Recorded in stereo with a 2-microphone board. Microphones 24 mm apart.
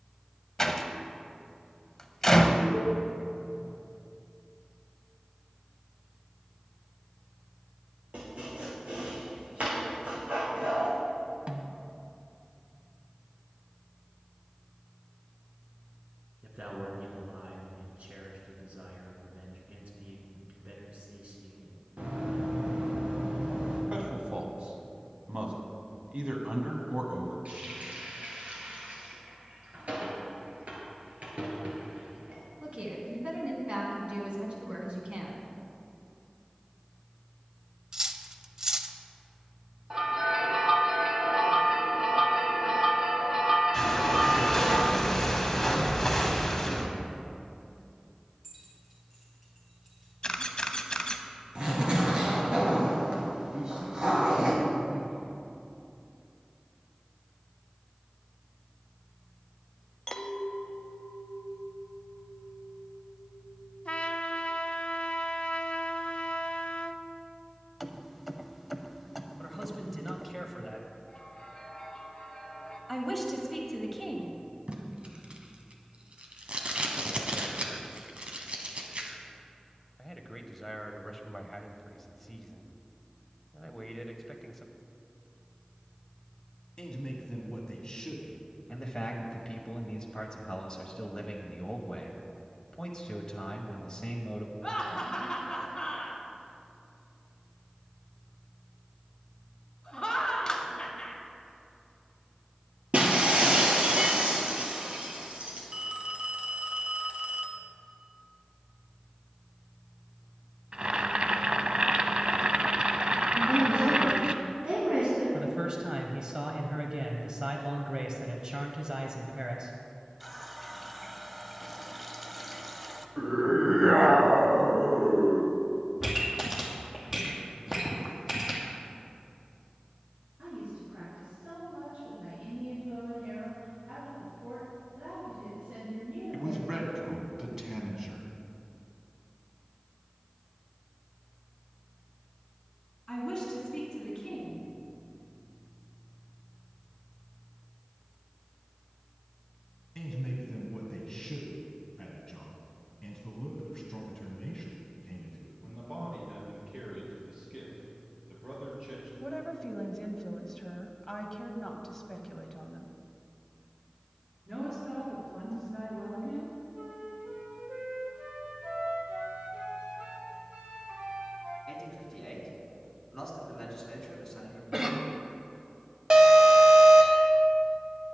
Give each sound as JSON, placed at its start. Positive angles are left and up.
{"t": 0.6, "sound": "a door slam", "side_deg": 20, "distance_m": 0.8}
{"t": 2.7, "sound": "a cowbell", "side_deg": -70, "distance_m": 4.5}
{"t": 8.1, "sound": "chopping", "side_deg": -75, "distance_m": 4.0}
{"t": 11.5, "sound": "a snare drum", "side_deg": -45, "distance_m": 0.9}
{"t": 16.4, "sound": "a man speaking", "side_deg": -65, "distance_m": 3.5}
{"t": 22.0, "sound": "running footsteps", "side_deg": -75, "distance_m": 4.0}
{"t": 23.9, "sound": "a man speaking", "side_deg": -50, "distance_m": 1.8}
{"t": 27.4, "sound": "a running tap", "side_deg": -70, "distance_m": 3.0}
{"t": 32.6, "sound": "a woman speaking", "side_deg": -50, "distance_m": 3.0}
{"t": 37.9, "sound": "cutlery clinking", "side_deg": -25, "distance_m": 0.5}
{"t": 39.9, "sound": "a bell", "side_deg": -25, "distance_m": 1.3}
{"t": 43.7, "sound": "breathing", "side_deg": 15, "distance_m": 1.9}
{"t": 48.4, "sound": "keys jangling", "side_deg": -10, "distance_m": 3.5}
{"t": 50.2, "sound": "a camera shutter", "side_deg": 40, "distance_m": 0.8}
{"t": 51.5, "sound": "a zipper", "side_deg": -45, "distance_m": 3.0}
{"t": 53.5, "sound": "a man speaking", "side_deg": -35, "distance_m": 1.9}
{"t": 60.1, "sound": "a clink", "side_deg": 25, "distance_m": 0.8}
{"t": 63.9, "sound": "a trumpet", "side_deg": 55, "distance_m": 0.5}
{"t": 67.8, "sound": "keys jangling", "side_deg": 0, "distance_m": 0.6}
{"t": 69.4, "sound": "a man speaking", "side_deg": 0, "distance_m": 1.4}
{"t": 71.1, "sound": "a bell", "side_deg": 25, "distance_m": 1.9}
{"t": 72.9, "sound": "a woman speaking", "side_deg": 5, "distance_m": 1.6}
{"t": 74.7, "sound": "tape being pulled", "side_deg": -55, "distance_m": 1.4}
{"t": 80.0, "sound": "a man speaking", "side_deg": 5, "distance_m": 0.9}
{"t": 86.8, "sound": "a man speaking", "side_deg": 30, "distance_m": 1.6}
{"t": 88.7, "sound": "a man speaking", "side_deg": 25, "distance_m": 1.1}
{"t": 94.6, "sound": "laughter", "side_deg": 25, "distance_m": 2.5}
{"t": 100.5, "sound": "a clap", "side_deg": 25, "distance_m": 1.3}
{"t": 102.9, "sound": "breaking glass", "side_deg": -60, "distance_m": 2.5}
{"t": 105.7, "sound": "a phone ringing", "side_deg": -50, "distance_m": 1.1}
{"t": 110.7, "sound": "boiling", "side_deg": -45, "distance_m": 0.5}
{"t": 113.3, "sound": "a woman speaking", "side_deg": -60, "distance_m": 3.0}
{"t": 115.3, "sound": "a man speaking", "side_deg": -30, "distance_m": 1.0}
{"t": 120.2, "sound": "a running tap", "side_deg": 0, "distance_m": 0.8}
{"t": 123.2, "sound": "a scream", "side_deg": -25, "distance_m": 1.0}
{"t": 126.0, "sound": "a pop", "side_deg": -10, "distance_m": 2.5}
{"t": 130.4, "sound": "a woman speaking", "side_deg": -75, "distance_m": 3.5}
{"t": 136.3, "sound": "a man speaking", "side_deg": -20, "distance_m": 2.5}
{"t": 143.1, "sound": "a woman speaking", "side_deg": 10, "distance_m": 3.0}
{"t": 149.9, "sound": "a man speaking", "side_deg": 25, "distance_m": 2.0}
{"t": 155.6, "sound": "a man speaking", "side_deg": -35, "distance_m": 4.5}
{"t": 159.2, "sound": "a woman speaking", "side_deg": 10, "distance_m": 1.3}
{"t": 164.5, "sound": "a woman speaking", "side_deg": -10, "distance_m": 3.0}
{"t": 166.8, "sound": "a flute", "side_deg": -70, "distance_m": 2.5}
{"t": 171.7, "sound": "a man speaking", "side_deg": 10, "distance_m": 3.0}
{"t": 174.7, "sound": "a cough", "side_deg": -15, "distance_m": 1.1}
{"t": 176.1, "sound": "an alarm", "side_deg": -35, "distance_m": 1.6}